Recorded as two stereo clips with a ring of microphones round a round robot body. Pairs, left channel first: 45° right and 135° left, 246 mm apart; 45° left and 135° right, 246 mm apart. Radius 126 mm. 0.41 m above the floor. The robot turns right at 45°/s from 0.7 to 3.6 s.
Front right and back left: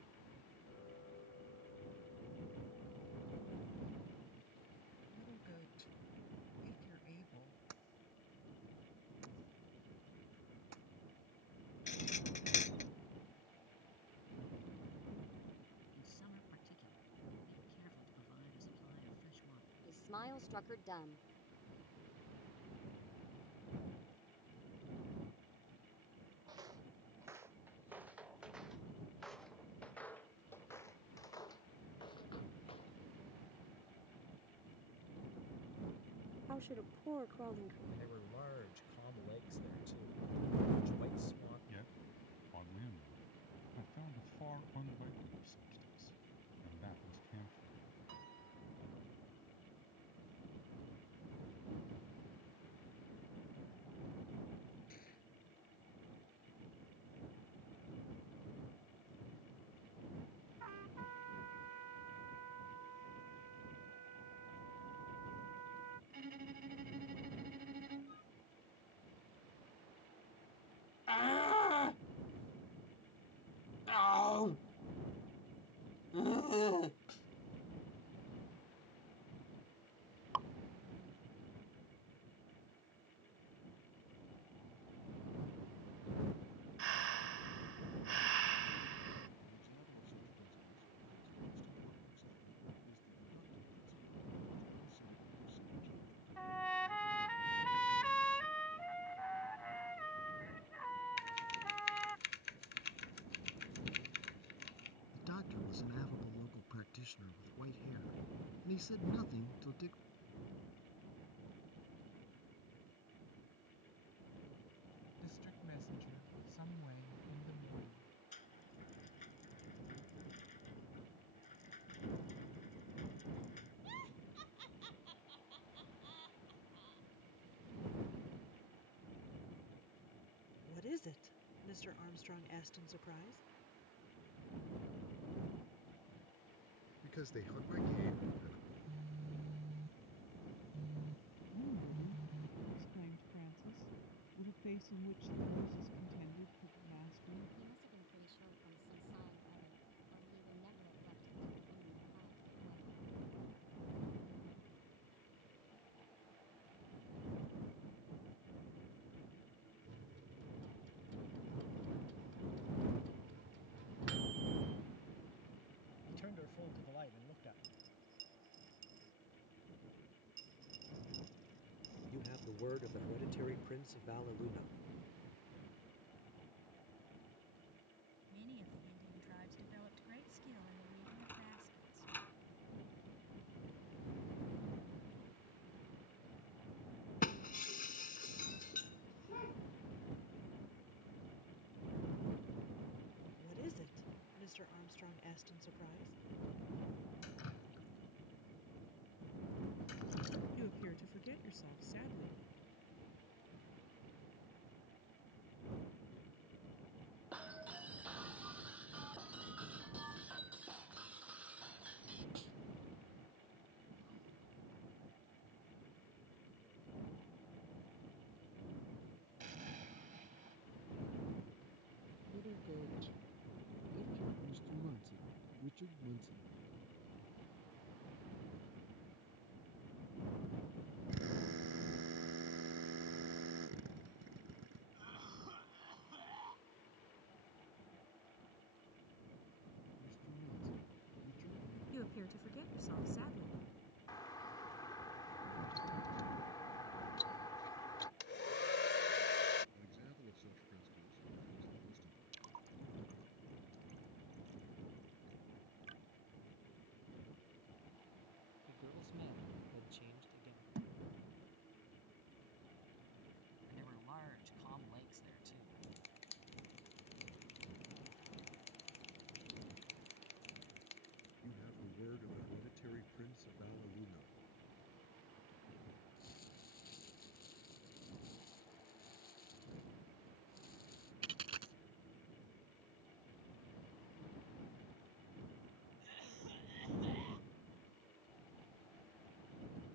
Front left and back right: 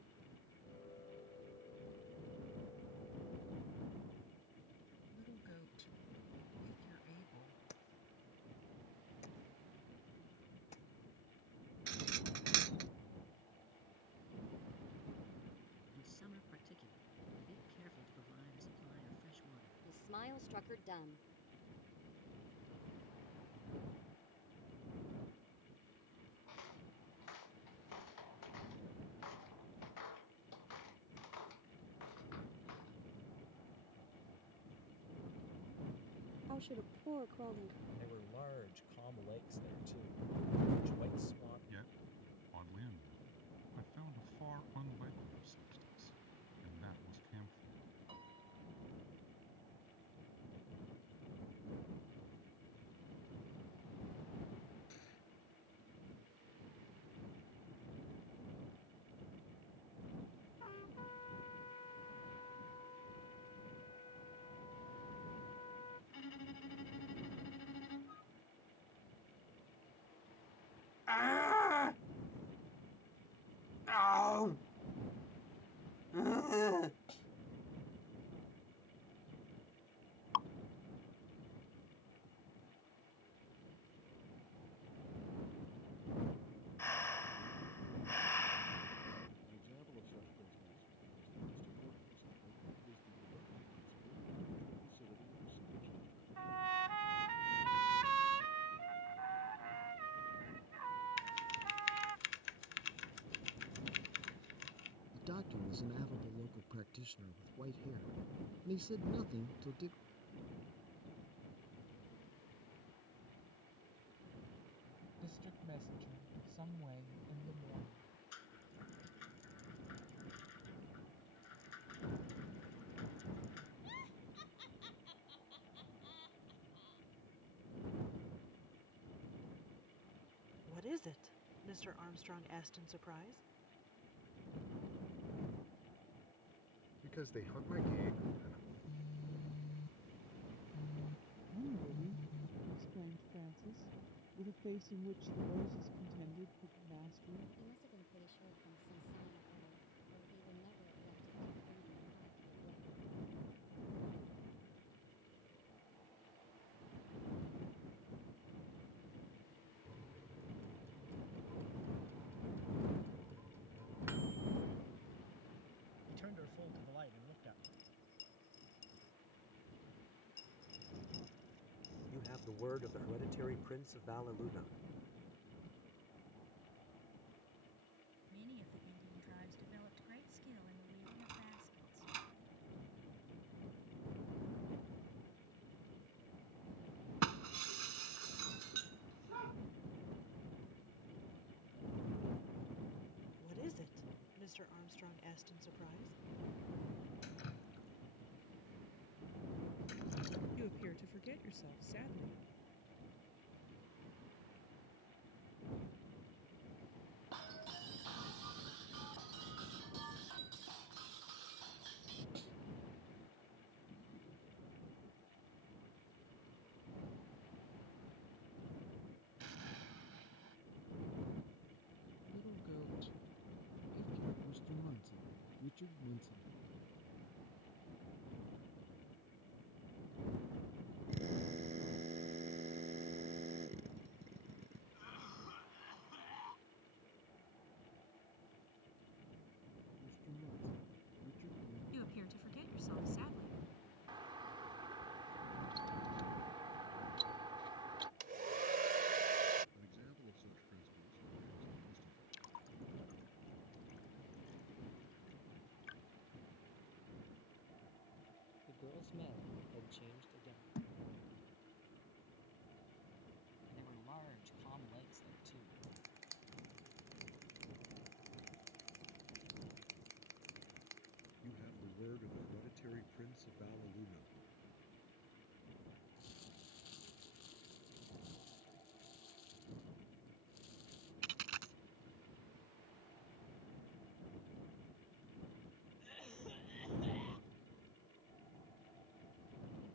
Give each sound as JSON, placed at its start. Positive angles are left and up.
{"t": 5.1, "sound": "a woman speaking", "azimuth_deg": 5}
{"t": 7.7, "sound": "hammering", "azimuth_deg": 110}
{"t": 11.9, "sound": "cutlery clinking", "azimuth_deg": -105}
{"t": 15.9, "sound": "a man speaking", "azimuth_deg": -45}
{"t": 19.9, "sound": "a woman speaking", "azimuth_deg": 20}
{"t": 26.5, "sound": "footsteps", "azimuth_deg": 60}
{"t": 36.5, "sound": "a woman speaking", "azimuth_deg": -160}
{"t": 37.9, "sound": "a man speaking", "azimuth_deg": -10}
{"t": 41.7, "sound": "a man speaking", "azimuth_deg": -100}
{"t": 48.1, "sound": "a piano", "azimuth_deg": 160}
{"t": 54.9, "sound": "a gunshot", "azimuth_deg": 10}
{"t": 60.6, "sound": "a trumpet", "azimuth_deg": 115}
{"t": 66.1, "sound": "a violin", "azimuth_deg": 80}
{"t": 68.1, "sound": "a flute", "azimuth_deg": 5}
{"t": 71.1, "sound": "a shout", "azimuth_deg": -20}
{"t": 77.1, "sound": "a snare drum", "azimuth_deg": -20}
{"t": 80.3, "sound": "dripping", "azimuth_deg": 50}
{"t": 86.8, "sound": "breathing", "azimuth_deg": 125}
{"t": 89.5, "sound": "a man speaking", "azimuth_deg": -40}
{"t": 96.4, "sound": "a trumpet", "azimuth_deg": -130}
{"t": 101.2, "sound": "typing on a keyboard", "azimuth_deg": 5}
{"t": 105.1, "sound": "a man speaking", "azimuth_deg": -65}
{"t": 115.2, "sound": "a woman speaking", "azimuth_deg": -65}
{"t": 118.3, "sound": "a rattle", "azimuth_deg": 15}
{"t": 123.8, "sound": "a giggle", "azimuth_deg": 95}
{"t": 130.7, "sound": "a woman speaking", "azimuth_deg": -50}
{"t": 137.0, "sound": "a man speaking", "azimuth_deg": -35}
{"t": 138.7, "sound": "a phone buzzing", "azimuth_deg": 70}
{"t": 141.5, "sound": "a woman speaking", "azimuth_deg": -60}
{"t": 147.6, "sound": "a woman speaking", "azimuth_deg": 105}
{"t": 159.8, "sound": "a microwave", "azimuth_deg": 150}
{"t": 166.1, "sound": "a man speaking", "azimuth_deg": -95}
{"t": 167.6, "sound": "a dropped coin", "azimuth_deg": 95}
{"t": 172.1, "sound": "a man speaking", "azimuth_deg": -25}
{"t": 178.3, "sound": "a woman speaking", "azimuth_deg": 180}
{"t": 181.1, "sound": "a sliding door", "azimuth_deg": -130}
{"t": 187.2, "sound": "breaking glass", "azimuth_deg": -105}
{"t": 193.4, "sound": "a woman speaking", "azimuth_deg": 0}
{"t": 197.2, "sound": "dripping", "azimuth_deg": -10}
{"t": 200.6, "sound": "a woman speaking", "azimuth_deg": -5}
{"t": 207.3, "sound": "breaking glass", "azimuth_deg": -140}
{"t": 212.3, "sound": "a snare drum", "azimuth_deg": 175}
{"t": 213.9, "sound": "a drawer", "azimuth_deg": 110}
{"t": 219.4, "sound": "an explosion", "azimuth_deg": -165}
{"t": 222.3, "sound": "a woman speaking", "azimuth_deg": 75}
{"t": 224.4, "sound": "a man speaking", "azimuth_deg": 85}
{"t": 231.1, "sound": "a drill", "azimuth_deg": 160}
{"t": 234.9, "sound": "a cough", "azimuth_deg": 65}
{"t": 240.0, "sound": "a man speaking", "azimuth_deg": -35}
{"t": 241.9, "sound": "a woman speaking", "azimuth_deg": 35}
{"t": 244.1, "sound": "a doorbell", "azimuth_deg": -95}
{"t": 248.2, "sound": "a hair dryer", "azimuth_deg": -85}
{"t": 249.8, "sound": "a man speaking", "azimuth_deg": -175}
{"t": 252.3, "sound": "a splash", "azimuth_deg": 75}
{"t": 258.7, "sound": "a man speaking", "azimuth_deg": 115}
{"t": 260.8, "sound": "a thud", "azimuth_deg": 90}
{"t": 263.7, "sound": "a man speaking", "azimuth_deg": 110}
{"t": 265.8, "sound": "a finger snap", "azimuth_deg": -70}
{"t": 271.4, "sound": "a man speaking", "azimuth_deg": -5}
{"t": 276.2, "sound": "crumpling", "azimuth_deg": 10}
{"t": 281.2, "sound": "a dropped coin", "azimuth_deg": -155}
{"t": 286.0, "sound": "a cough", "azimuth_deg": 130}